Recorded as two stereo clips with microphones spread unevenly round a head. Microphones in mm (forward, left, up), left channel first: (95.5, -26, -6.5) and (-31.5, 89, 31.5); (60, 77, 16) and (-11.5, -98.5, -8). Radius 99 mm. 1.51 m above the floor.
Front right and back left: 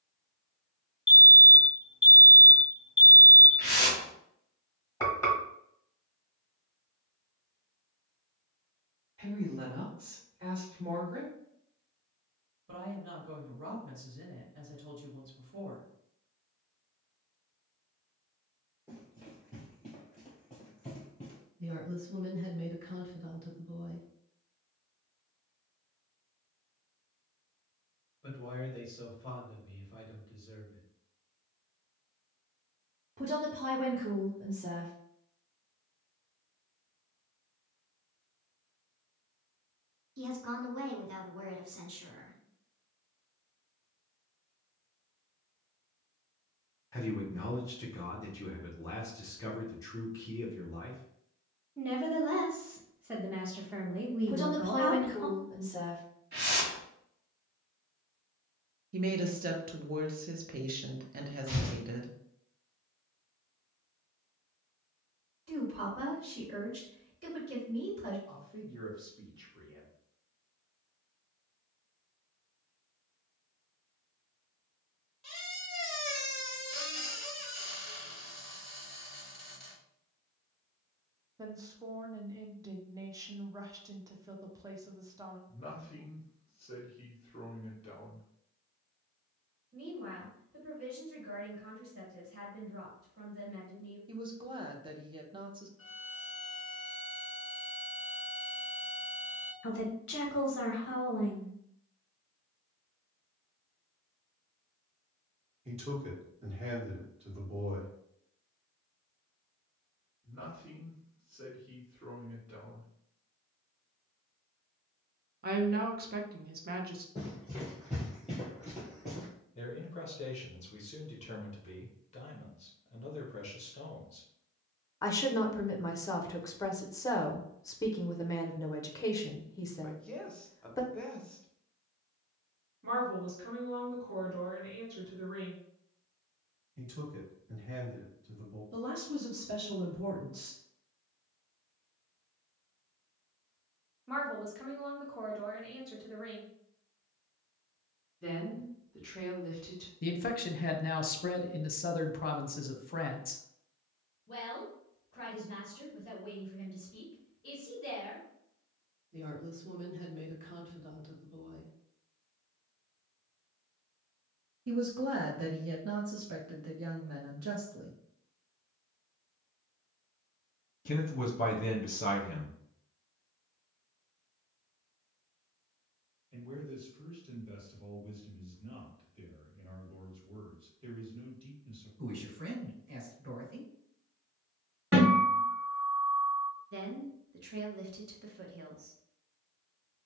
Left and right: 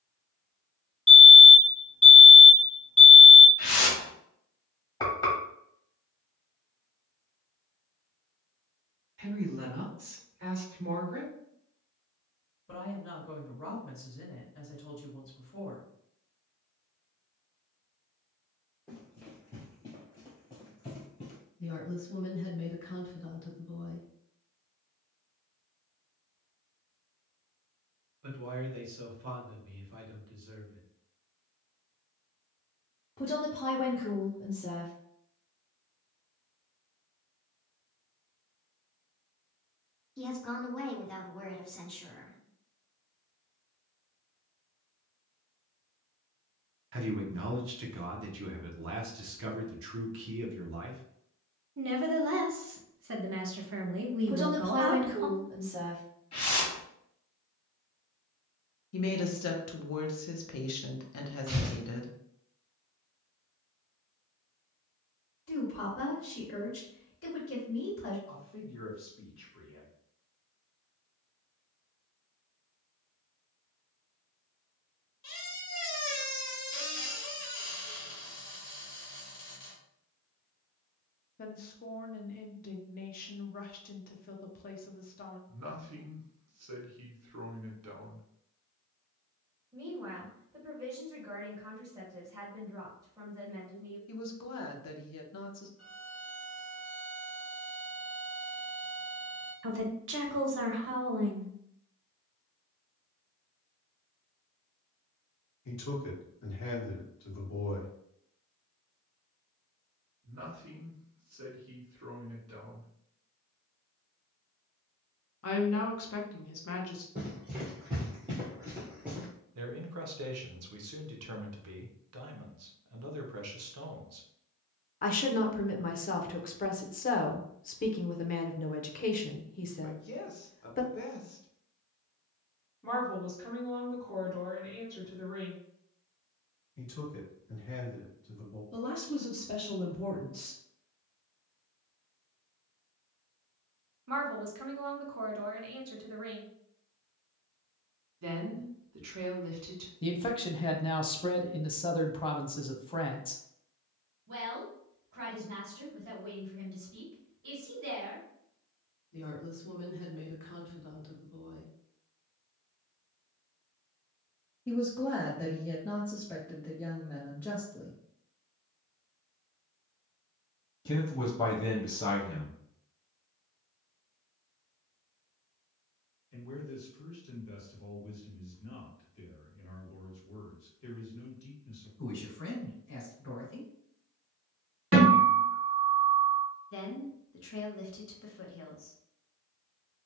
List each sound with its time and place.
1.1 s a fire alarm: 30° right, 1.0 m
3.6 s a whoosh: 105° left, 1.6 m
5.0 s frying: 45° left, 1.4 m
9.2 s a woman speaking: 150° right, 1.3 m
12.7 s a woman speaking: 115° left, 1.2 m
18.9 s running footsteps: 130° left, 1.6 m; by 21.4 s 45° left, 2.0 m
21.6 s a woman speaking: 105° left, 1.6 m
28.2 s a man speaking: 115° right, 1.1 m
33.2 s a woman speaking: 115° left, 0.6 m
40.2 s a woman speaking: 155° left, 0.8 m
46.9 s a man speaking: 125° right, 0.6 m
51.8 s a woman speaking: 135° right, 0.7 m
54.3 s a woman speaking: 150° right, 1.2 m
56.3 s a whoosh: 125° left, 1.3 m
58.9 s a woman speaking: 90° left, 0.5 m
61.5 s tearing paper: 175° right, 1.2 m
65.5 s a woman speaking: 115° left, 1.5 m
68.3 s a man speaking: 85° left, 1.0 m
75.2 s a squeak: 55° left, 1.3 m
81.4 s a woman speaking: 85° left, 0.5 m
85.5 s a man speaking: 110° right, 0.9 m
89.7 s a woman speaking: 170° left, 1.1 m
94.1 s a woman speaking: 70° left, 0.7 m
95.8 s a violin: 45° left, 1.3 m
99.6 s a woman speaking: 85° right, 0.8 m
105.7 s a man speaking: 85° left, 1.2 m
110.2 s a man speaking: 135° right, 1.1 m
115.4 s a woman speaking: 95° left, 0.7 m
117.2 s running footsteps: 155° right, 1.9 m; by 119.3 s 140° left, 1.5 m
119.5 s a man speaking: 105° right, 0.7 m
125.0 s a woman speaking: 35° left, 0.6 m
129.8 s a woman speaking: 50° left, 0.7 m
132.8 s a woman speaking: 135° left, 0.9 m
136.8 s a man speaking: 95° left, 1.6 m
138.7 s a woman speaking: 130° left, 0.8 m
144.1 s a woman speaking: 135° right, 0.7 m
148.2 s a woman speaking: 130° right, 0.9 m
150.0 s a man speaking: straight ahead, 0.6 m
154.3 s a woman speaking: 100° right, 1.2 m
159.1 s a woman speaking: 85° left, 1.2 m
164.7 s a woman speaking: 150° left, 0.5 m
170.8 s a man speaking: 5° left, 0.6 m
176.3 s a man speaking: 80° left, 1.4 m
182.0 s a man speaking: 105° left, 1.6 m
184.9 s a guitar: 150° right, 1.6 m
186.7 s a woman speaking: 100° left, 0.7 m